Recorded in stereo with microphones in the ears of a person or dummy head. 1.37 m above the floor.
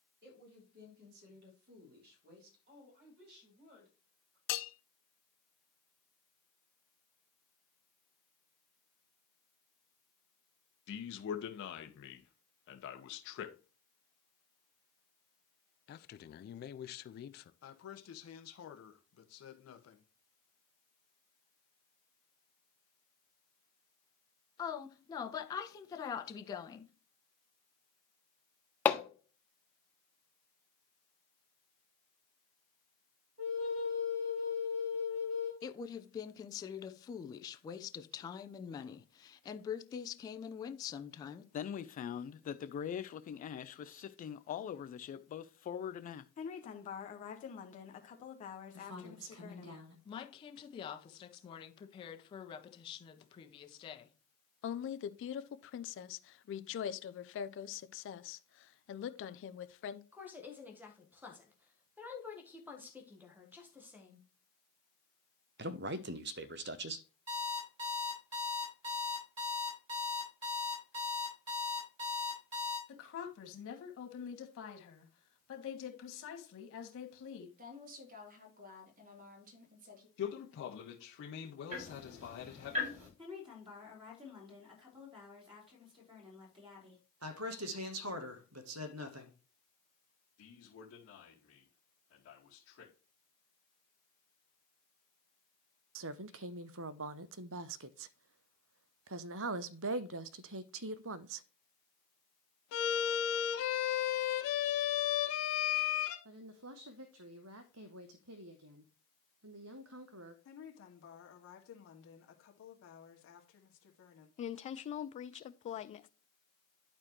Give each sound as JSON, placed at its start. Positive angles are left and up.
{"t": 0.2, "sound": "a woman speaking", "side_deg": -60, "distance_m": 4.5}
{"t": 2.7, "sound": "a woman speaking", "side_deg": -55, "distance_m": 7.0}
{"t": 4.5, "sound": "a bell", "side_deg": 70, "distance_m": 0.8}
{"t": 10.9, "sound": "a man speaking", "side_deg": 70, "distance_m": 1.4}
{"t": 15.9, "sound": "a man speaking", "side_deg": 40, "distance_m": 0.5}
{"t": 17.6, "sound": "a man speaking", "side_deg": 80, "distance_m": 1.5}
{"t": 24.6, "sound": "a woman speaking", "side_deg": 25, "distance_m": 1.4}
{"t": 28.9, "sound": "hammering", "side_deg": 10, "distance_m": 1.2}
{"t": 33.4, "sound": "a flute", "side_deg": -75, "distance_m": 1.8}
{"t": 35.6, "sound": "a woman speaking", "side_deg": 25, "distance_m": 0.8}
{"t": 41.5, "sound": "a man speaking", "side_deg": 40, "distance_m": 0.6}
{"t": 46.4, "sound": "a woman speaking", "side_deg": 40, "distance_m": 1.4}
{"t": 48.7, "sound": "a woman speaking", "side_deg": -90, "distance_m": 3.0}
{"t": 50.0, "sound": "a woman speaking", "side_deg": 30, "distance_m": 1.2}
{"t": 54.6, "sound": "a woman speaking", "side_deg": 55, "distance_m": 0.7}
{"t": 60.1, "sound": "a woman speaking", "side_deg": -10, "distance_m": 1.4}
{"t": 65.6, "sound": "a man speaking", "side_deg": -55, "distance_m": 0.5}
{"t": 67.3, "sound": "an alarm clock", "side_deg": -30, "distance_m": 5.5}
{"t": 72.9, "sound": "a woman speaking", "side_deg": 80, "distance_m": 2.0}
{"t": 77.6, "sound": "a woman speaking", "side_deg": -50, "distance_m": 2.5}
{"t": 80.2, "sound": "a man speaking", "side_deg": 85, "distance_m": 1.5}
{"t": 81.7, "sound": "ticking", "side_deg": -40, "distance_m": 6.0}
{"t": 83.2, "sound": "a woman speaking", "side_deg": -25, "distance_m": 4.0}
{"t": 87.2, "sound": "a man speaking", "side_deg": -85, "distance_m": 1.2}
{"t": 90.4, "sound": "a man speaking", "side_deg": 75, "distance_m": 2.5}
{"t": 96.0, "sound": "a woman speaking", "side_deg": -65, "distance_m": 0.5}
{"t": 102.7, "sound": "a violin", "side_deg": 80, "distance_m": 1.1}
{"t": 106.2, "sound": "a woman speaking", "side_deg": -80, "distance_m": 0.8}
{"t": 110.5, "sound": "a woman speaking", "side_deg": 75, "distance_m": 2.0}
{"t": 114.4, "sound": "a woman speaking", "side_deg": 35, "distance_m": 0.6}